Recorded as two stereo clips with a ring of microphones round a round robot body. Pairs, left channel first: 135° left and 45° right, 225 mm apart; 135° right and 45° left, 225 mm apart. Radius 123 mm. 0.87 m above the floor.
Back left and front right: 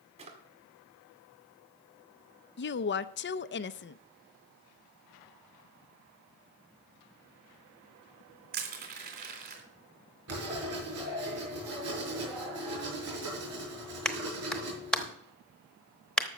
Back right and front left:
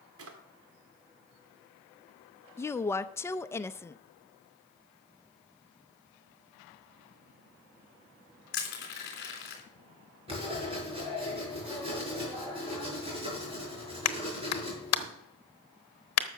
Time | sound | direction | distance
0.2 | a drawer | 20° left | 1.8 m
2.6 | a woman speaking | 150° left | 0.6 m
8.5 | crushing | 90° right | 3.5 m
10.3 | writing | 25° right | 6 m
14.1 | a clap | 140° right | 1.0 m